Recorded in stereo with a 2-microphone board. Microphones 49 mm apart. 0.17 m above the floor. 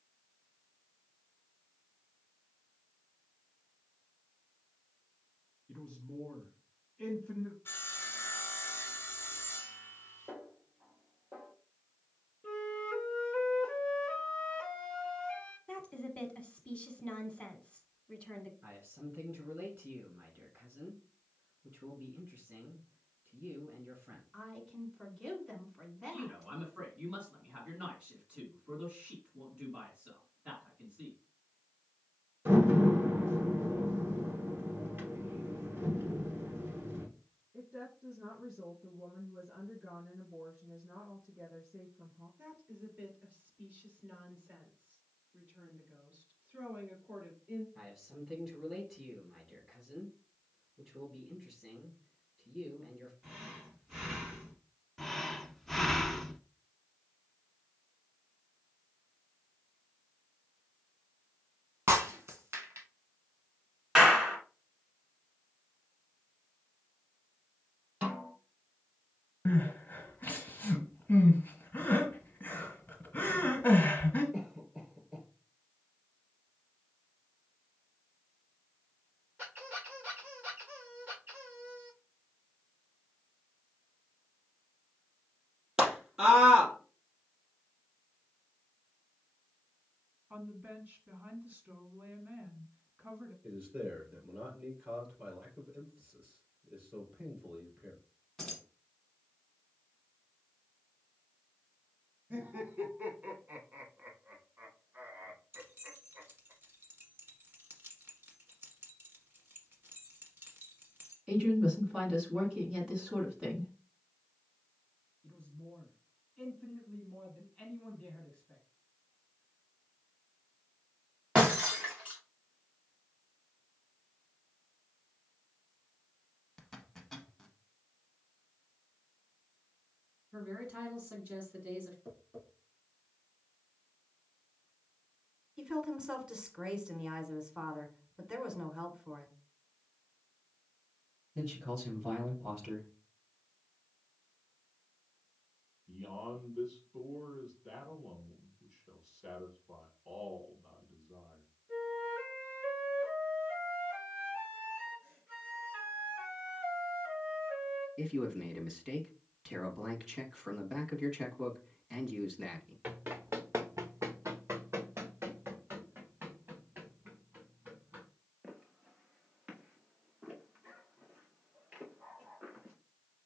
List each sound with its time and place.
5.7 s a man speaking: 10° left (ahead or behind), 1.9 m
7.7 s sawing: 60° left (ahead or behind), 0.8 m
10.3 s a snare drum: 30° right (ahead or behind), 2.5 m
12.4 s a flute: 20° left (ahead or behind), 0.7 m
15.7 s a woman speaking: 25° left (ahead or behind), 1.1 m
18.6 s a man speaking: 40° right (ahead or behind), 1.7 m
24.3 s a woman speaking: centre (ahead or behind), 2.0 m
26.1 s a man speaking: 20° right (ahead or behind), 1.7 m
32.5 s a door slam: 45° right (ahead or behind), 1.2 m
37.5 s a woman speaking: 5° right (ahead or behind), 3 m
42.4 s a woman speaking: 30° right (ahead or behind), 2.5 m
47.8 s a man speaking: 10° right (ahead or behind), 3 m
53.2 s breathing: 10° right (ahead or behind), 1.7 m
55.0 s breathing: 5° left (ahead or behind), 0.6 m
61.9 s breaking glass: 60° right (ahead or behind), 1.7 m
64.0 s a clap: 5° right (ahead or behind), 1.7 m
68.0 s a snare drum: 30° right (ahead or behind), 3.5 m
69.5 s crying: 35° left (ahead or behind), 1.7 m
74.3 s a cough: 20° right (ahead or behind), 3.5 m
79.4 s a squeak: 35° right (ahead or behind), 2 m
85.8 s a scream: 15° right (ahead or behind), 4 m
90.3 s a woman speaking: 35° right (ahead or behind), 1.6 m
93.4 s a man speaking: 25° right (ahead or behind), 3 m
98.4 s keys jangling: 10° left (ahead or behind), 1.3 m
102.3 s laughter: 35° right (ahead or behind), 1.3 m
105.5 s keys jangling: 45° right (ahead or behind), 1.4 m
111.3 s a woman speaking: 15° right (ahead or behind), 1.6 m
115.2 s a man speaking: 20° left (ahead or behind), 1.7 m
121.3 s breaking glass: 25° right (ahead or behind), 2 m
126.6 s a zipper: 10° left (ahead or behind), 0.8 m
130.3 s a woman speaking: 25° right (ahead or behind), 1.6 m
132.1 s tapping: 40° right (ahead or behind), 3.5 m
135.6 s a woman speaking: 20° right (ahead or behind), 1.3 m
141.3 s a man speaking: 15° right (ahead or behind), 3 m
145.9 s a man speaking: 15° right (ahead or behind), 3.5 m
151.7 s a flute: 35° right (ahead or behind), 3 m
158.0 s a man speaking: 10° right (ahead or behind), 1.1 m
162.8 s running footsteps: 35° right (ahead or behind), 0.8 m; by 168.1 s 40° right (ahead or behind), 3.5 m
168.4 s footsteps: 10° right (ahead or behind), 0.9 m; by 172.7 s 30° right (ahead or behind), 4 m